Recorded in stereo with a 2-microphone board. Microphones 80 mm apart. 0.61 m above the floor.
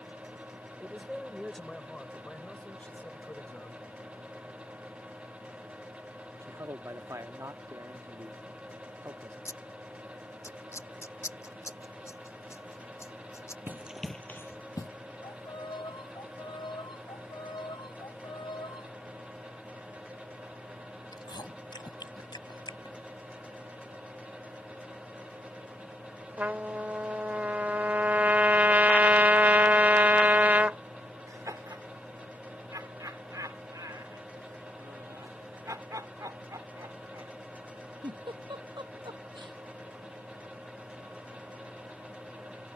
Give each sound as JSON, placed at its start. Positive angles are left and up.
{"t": 0.8, "sound": "a man speaking", "side_deg": -5}
{"t": 6.4, "sound": "a man speaking", "side_deg": -40}
{"t": 9.4, "sound": "scissors", "side_deg": 40}
{"t": 13.7, "sound": "running footsteps", "side_deg": -25}
{"t": 15.2, "sound": "a violin", "side_deg": 75}
{"t": 21.1, "sound": "chewing", "side_deg": 70}
{"t": 26.4, "sound": "a trumpet", "side_deg": -20}
{"t": 31.3, "sound": "laughter", "side_deg": -45}
{"t": 38.0, "sound": "a giggle", "side_deg": -75}